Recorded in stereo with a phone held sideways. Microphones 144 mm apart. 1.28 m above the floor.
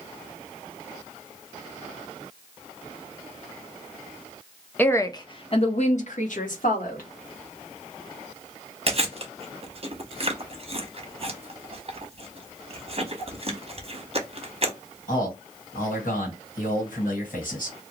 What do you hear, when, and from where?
4.8 s a woman speaking: 10° left (ahead or behind), 0.6 m; by 7.1 s 75° left (ahead or behind), 1.3 m
8.9 s chewing: 45° right (ahead or behind), 0.9 m
15.1 s a man speaking: 70° left (ahead or behind), 1.6 m